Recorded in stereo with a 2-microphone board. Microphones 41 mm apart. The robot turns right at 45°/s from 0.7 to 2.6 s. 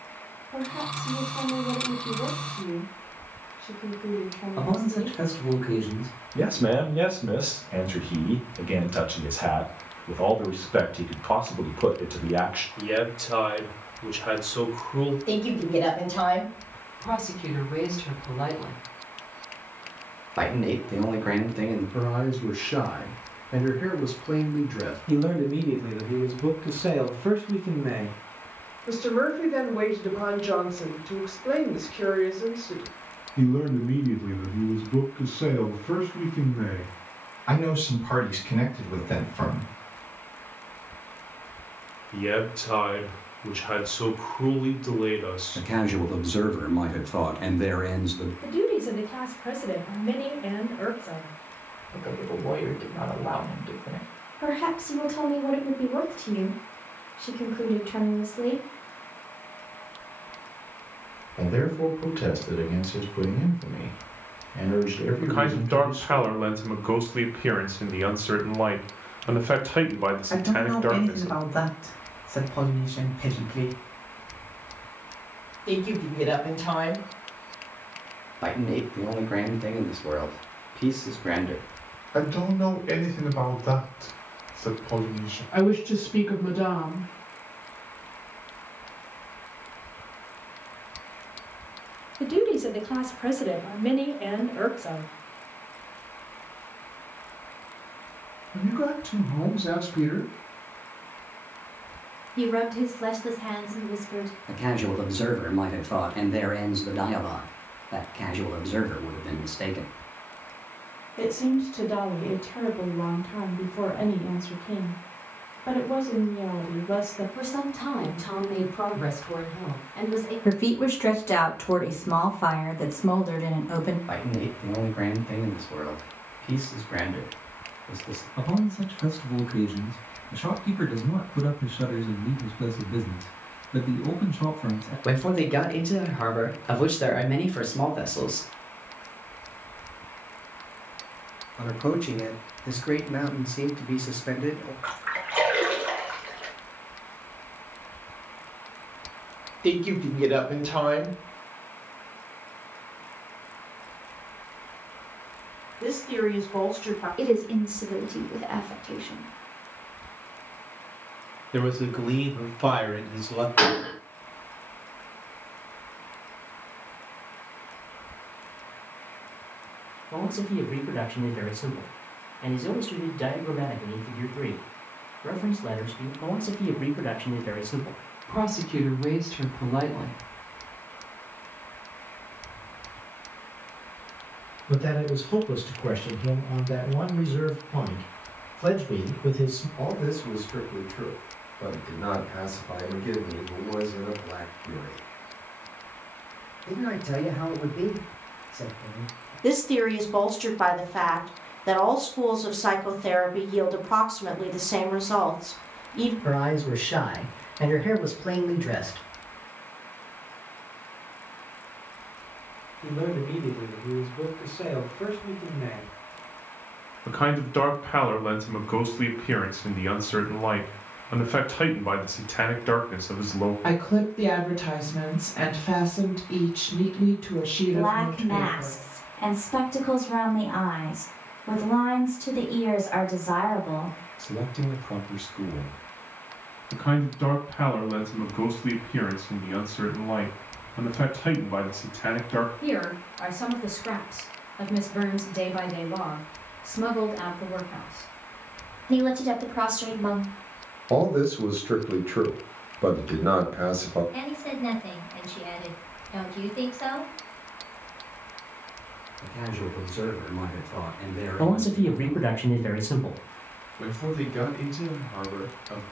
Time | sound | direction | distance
0.5 | a woman speaking | 35° right | 0.9 m
4.6 | a man speaking | 60° left (ahead or behind) | 1.0 m
6.3 | a man speaking | 45° right (ahead or behind) | 0.7 m
12.8 | a man speaking | 10° right (ahead or behind) | 1.0 m
15.3 | a woman speaking | 55° left (ahead or behind) | 1.3 m
17.0 | a woman speaking | 50° left (ahead or behind) | 1.2 m
20.4 | a man speaking | 25° right (ahead or behind) | 0.6 m
21.9 | a man speaking | 15° left (ahead or behind) | 0.5 m
25.1 | a man speaking | 60° right (ahead or behind) | 0.7 m
28.9 | a woman speaking | 10° right (ahead or behind) | 1.0 m
33.4 | a man speaking | 40° left (ahead or behind) | 1.2 m
37.5 | a man speaking | 75° left (ahead or behind) | 1.5 m
42.1 | a man speaking | 25° left (ahead or behind) | 0.7 m
45.5 | a man speaking | 5° left (ahead or behind) | 0.6 m
48.4 | a woman speaking | 40° left (ahead or behind) | 1.0 m
51.9 | a woman speaking | 65° left (ahead or behind) | 1.3 m
54.4 | a woman speaking | 50° left (ahead or behind) | 1.1 m
61.4 | a man speaking | 70° left (ahead or behind) | 1.2 m
65.2 | a man speaking | 55° right (ahead or behind) | 0.5 m
70.3 | a man speaking | 75° left (ahead or behind) | 1.0 m
75.7 | a woman speaking | 45° left (ahead or behind) | 1.3 m
78.4 | a man speaking | 10° right (ahead or behind) | 0.5 m
82.1 | a man speaking | 80° left | 1.2 m
85.5 | a woman speaking | 65° left (ahead or behind) | 1.6 m
92.2 | a woman speaking | 5° right (ahead or behind) | 0.6 m
98.5 | a man speaking | 40° left (ahead or behind) | 0.6 m
102.4 | a woman speaking | 5° right (ahead or behind) | 0.5 m
104.5 | a man speaking | 10° left (ahead or behind) | 0.7 m
111.2 | a woman speaking | 65° left (ahead or behind) | 1.1 m
117.3 | a woman speaking | 80° left | 1.4 m
120.5 | a woman speaking | 85° left | 0.7 m
124.1 | a man speaking | 60° left (ahead or behind) | 1.4 m
128.4 | a man speaking | 65° left (ahead or behind) | 1.7 m
135.1 | a man speaking | 30° left (ahead or behind) | 0.7 m
141.6 | a man speaking | 30° left (ahead or behind) | 0.5 m
144.8 | a splash | 45° right (ahead or behind) | 0.6 m
149.6 | a woman speaking | 25° right (ahead or behind) | 0.6 m
155.8 | a woman speaking | 60° left (ahead or behind) | 1.5 m
157.2 | a woman speaking | 30° right (ahead or behind) | 0.6 m
161.5 | a man speaking | 20° right (ahead or behind) | 0.7 m
163.6 | a gunshot | 55° left (ahead or behind) | 1.1 m
170.1 | a man speaking | 40° left (ahead or behind) | 0.9 m
176.2 | a man speaking | 30° left (ahead or behind) | 0.6 m
178.3 | a woman speaking | centre (ahead or behind) | 0.8 m
184.7 | a man speaking | 60° left (ahead or behind) | 1.5 m
189.8 | a man speaking | 75° left (ahead or behind) | 1.5 m
196.7 | a man speaking | 65° left (ahead or behind) | 1.1 m
199.4 | a woman speaking | 10° left (ahead or behind) | 0.6 m
206.2 | a man speaking | 45° left (ahead or behind) | 1.4 m
212.8 | a man speaking | 60° left (ahead or behind) | 1.1 m
217.1 | a man speaking | 45° left (ahead or behind) | 0.7 m
223.6 | a woman speaking | 65° left (ahead or behind) | 0.8 m
227.7 | a woman speaking | 80° left | 1.4 m
234.2 | a man speaking | 10° left (ahead or behind) | 1.0 m
236.7 | a man speaking | 65° left (ahead or behind) | 1.7 m
242.6 | a woman speaking | 60° left (ahead or behind) | 1.2 m
248.9 | a woman speaking | 25° right (ahead or behind) | 0.7 m
250.9 | a man speaking | 65° right (ahead or behind) | 0.6 m
254.1 | a woman speaking | 70° left (ahead or behind) | 1.5 m
259.2 | a man speaking | 80° left | 1.3 m
261.4 | a man speaking | 65° left (ahead or behind) | 0.7 m
263.8 | a man speaking | 10° right (ahead or behind) | 1.1 m